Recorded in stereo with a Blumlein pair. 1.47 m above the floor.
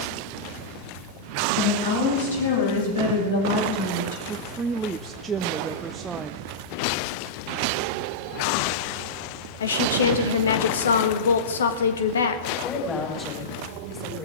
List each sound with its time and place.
1.6 s a woman speaking: 70° left, 7 m; by 4.2 s 55° left, 4.5 m
4.3 s a woman speaking: 15° right, 0.7 m
9.6 s a woman speaking: 65° left, 1.5 m
12.6 s a woman speaking: 20° left, 6.5 m